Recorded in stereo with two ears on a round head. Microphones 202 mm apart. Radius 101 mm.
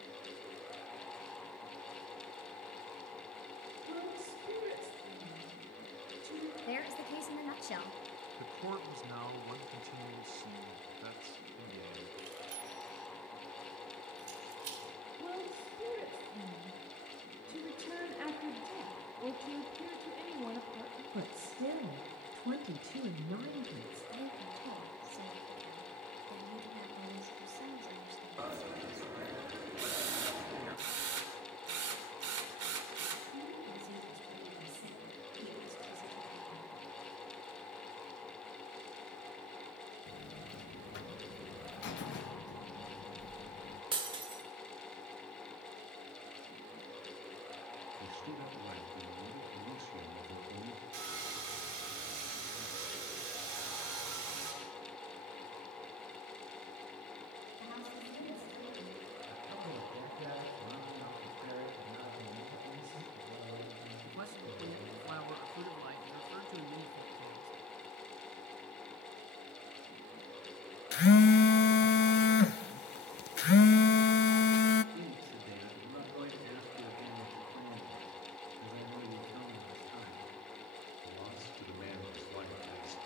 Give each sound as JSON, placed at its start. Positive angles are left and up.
{"t": 3.8, "sound": "a woman speaking", "side_deg": -50, "distance_m": 5.0}
{"t": 6.7, "sound": "a woman speaking", "side_deg": 45, "distance_m": 1.6}
{"t": 8.4, "sound": "a man speaking", "side_deg": -80, "distance_m": 1.1}
{"t": 12.2, "sound": "keys jangling", "side_deg": -70, "distance_m": 3.5}
{"t": 15.2, "sound": "a woman speaking", "side_deg": -5, "distance_m": 1.8}
{"t": 21.1, "sound": "a woman speaking", "side_deg": -55, "distance_m": 1.3}
{"t": 24.1, "sound": "a woman speaking", "side_deg": -50, "distance_m": 2.5}
{"t": 28.4, "sound": "a dropped coin", "side_deg": -10, "distance_m": 1.0}
{"t": 29.8, "sound": "a drill", "side_deg": -75, "distance_m": 3.5}
{"t": 33.3, "sound": "a woman speaking", "side_deg": -85, "distance_m": 9.0}
{"t": 40.1, "sound": "a buzzer", "side_deg": 50, "distance_m": 1.0}
{"t": 43.9, "sound": "breaking glass", "side_deg": -25, "distance_m": 2.0}
{"t": 48.0, "sound": "a man speaking", "side_deg": -50, "distance_m": 2.5}
{"t": 50.9, "sound": "sawing", "side_deg": -60, "distance_m": 8.5}
{"t": 57.6, "sound": "a woman speaking", "side_deg": 65, "distance_m": 8.0}
{"t": 59.3, "sound": "a man speaking", "side_deg": -70, "distance_m": 8.5}
{"t": 64.0, "sound": "a man speaking", "side_deg": -65, "distance_m": 1.2}
{"t": 70.9, "sound": "a phone buzzing", "side_deg": 45, "distance_m": 0.7}
{"t": 74.9, "sound": "a man speaking", "side_deg": -70, "distance_m": 3.5}
{"t": 81.0, "sound": "a man speaking", "side_deg": 80, "distance_m": 3.5}